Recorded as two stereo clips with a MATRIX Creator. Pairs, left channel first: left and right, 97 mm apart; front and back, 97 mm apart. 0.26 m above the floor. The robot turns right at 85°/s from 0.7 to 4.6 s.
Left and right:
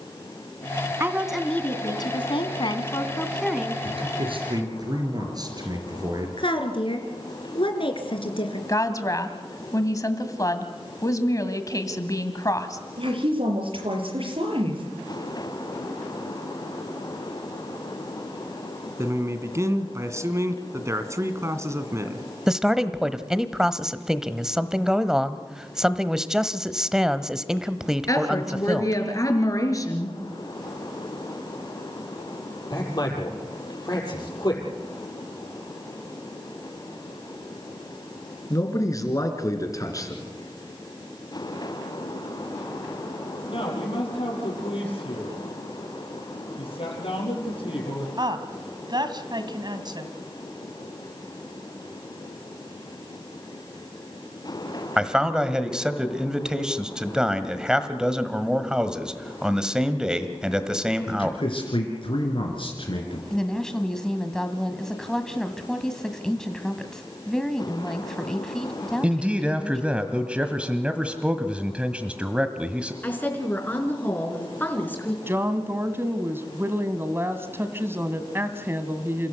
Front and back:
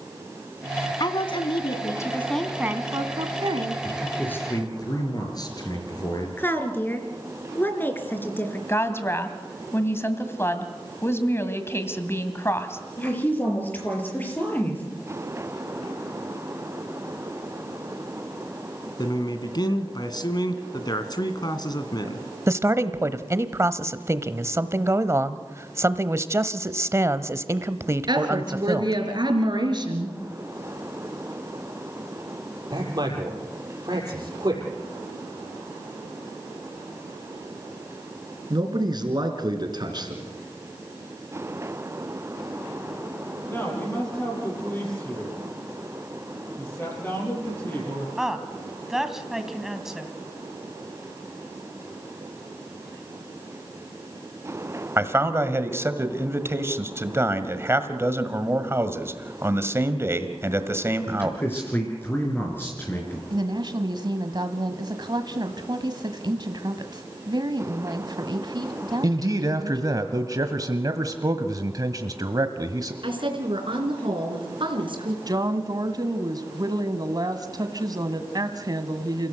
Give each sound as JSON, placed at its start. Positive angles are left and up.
{"t": 1.0, "sound": "a woman speaking", "azimuth_deg": -30, "distance_m": 2.0}
{"t": 3.8, "sound": "a man speaking", "azimuth_deg": -110, "distance_m": 4.5}
{"t": 6.4, "sound": "a woman speaking", "azimuth_deg": 70, "distance_m": 3.0}
{"t": 8.7, "sound": "a woman speaking", "azimuth_deg": 55, "distance_m": 2.0}
{"t": 13.0, "sound": "a woman speaking", "azimuth_deg": -70, "distance_m": 6.0}
{"t": 19.0, "sound": "a man speaking", "azimuth_deg": -35, "distance_m": 1.9}
{"t": 22.5, "sound": "a man speaking", "azimuth_deg": -165, "distance_m": 1.0}
{"t": 28.1, "sound": "a woman speaking", "azimuth_deg": 140, "distance_m": 4.0}
{"t": 32.7, "sound": "a man speaking", "azimuth_deg": 135, "distance_m": 6.5}
{"t": 38.5, "sound": "a man speaking", "azimuth_deg": 140, "distance_m": 3.5}
{"t": 43.5, "sound": "a man speaking", "azimuth_deg": 65, "distance_m": 6.5}
{"t": 48.2, "sound": "a woman speaking", "azimuth_deg": -95, "distance_m": 2.0}
{"t": 55.0, "sound": "a man speaking", "azimuth_deg": -160, "distance_m": 1.7}
{"t": 61.1, "sound": "a man speaking", "azimuth_deg": 65, "distance_m": 4.0}
{"t": 63.3, "sound": "a woman speaking", "azimuth_deg": 175, "distance_m": 1.3}
{"t": 69.0, "sound": "a man speaking", "azimuth_deg": -160, "distance_m": 1.2}
{"t": 73.0, "sound": "a woman speaking", "azimuth_deg": 160, "distance_m": 4.0}
{"t": 75.3, "sound": "a woman speaking", "azimuth_deg": -150, "distance_m": 1.7}